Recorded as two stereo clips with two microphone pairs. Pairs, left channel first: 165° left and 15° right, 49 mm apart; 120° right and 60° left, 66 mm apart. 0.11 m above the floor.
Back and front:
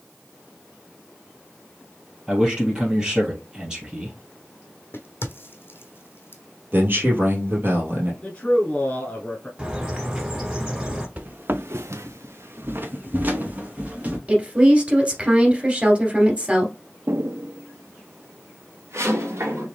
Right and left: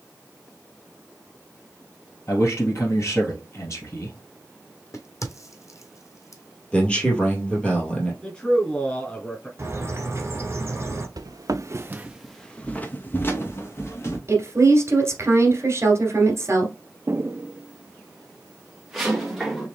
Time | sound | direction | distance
2.3 | a man speaking | 90° right | 3 m
4.9 | a crack | 160° right | 0.8 m
6.7 | a man speaking | 50° right | 2 m
8.2 | a man speaking | straight behind | 1.8 m
9.6 | a bird | 35° left | 1.9 m
11.2 | footsteps | 40° left | 0.8 m
14.3 | a woman speaking | 35° left | 1.7 m
17.1 | footsteps | 5° left | 0.5 m